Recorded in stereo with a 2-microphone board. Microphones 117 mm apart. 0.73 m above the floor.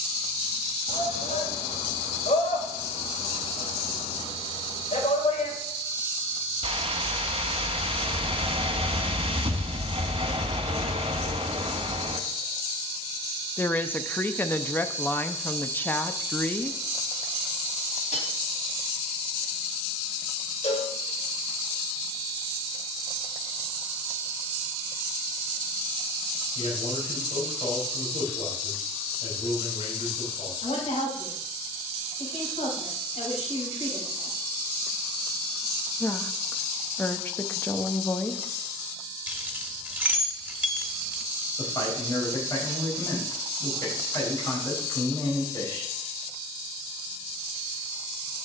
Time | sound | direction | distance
0.9 | a shout | 75° left (ahead or behind) | 3.5 m
6.6 | a whoosh | 50° right (ahead or behind) | 1.0 m
13.6 | a woman speaking | 15° left (ahead or behind) | 0.6 m
18.1 | cutlery clinking | 80° left | 3 m
20.6 | a cowbell | 75° left (ahead or behind) | 3.5 m
26.6 | a man speaking | 65° left (ahead or behind) | 4 m
30.6 | a woman speaking | 70° left (ahead or behind) | 4.5 m
36.0 | a woman speaking | 20° left (ahead or behind) | 0.8 m
39.3 | keys jangling | 10° right (ahead or behind) | 2 m
41.6 | a man speaking | 30° left (ahead or behind) | 4.5 m